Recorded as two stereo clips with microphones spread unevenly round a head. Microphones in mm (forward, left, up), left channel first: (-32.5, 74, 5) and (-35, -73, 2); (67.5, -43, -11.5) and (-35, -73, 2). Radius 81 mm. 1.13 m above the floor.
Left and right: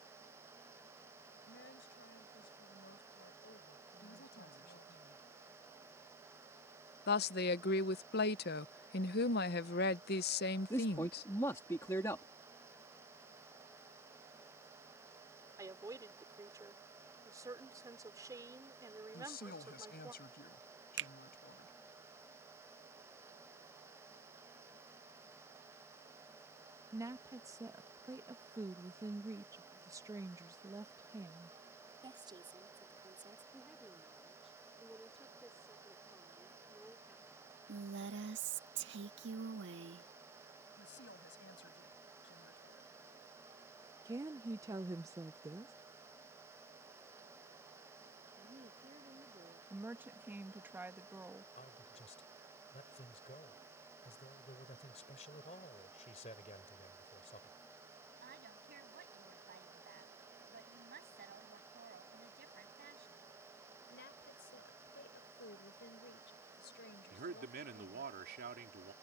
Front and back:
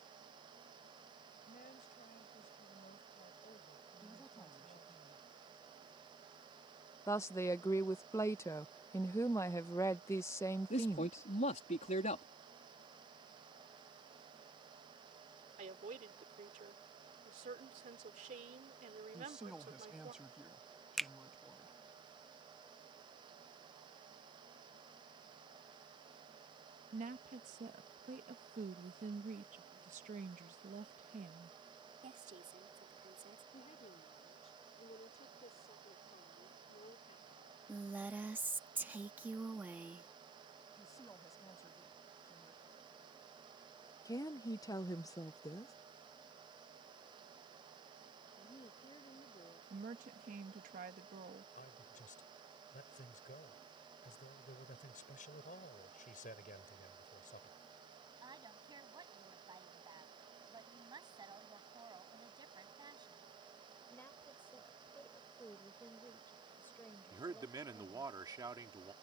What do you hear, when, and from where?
1.4 s a woman speaking: 60° left
4.0 s a woman speaking: 105° left
7.1 s a woman speaking: 85° left
10.7 s a man speaking: 15° left
15.6 s a woman speaking: 160° right
19.1 s a woman speaking: 110° left
21.0 s a finger snap: 70° right
26.9 s a woman speaking: 160° right
32.0 s a woman speaking: 155° right
33.5 s a woman speaking: straight ahead
37.7 s a woman speaking: 90° right
40.8 s a woman speaking: 90° left
44.0 s a woman speaking: 25° right
48.4 s a woman speaking: 30° right
49.7 s a woman speaking: 170° right
51.5 s a man speaking: 35° left
58.2 s a woman speaking: 115° right
63.9 s a woman speaking: 95° left
67.1 s a man speaking: 110° right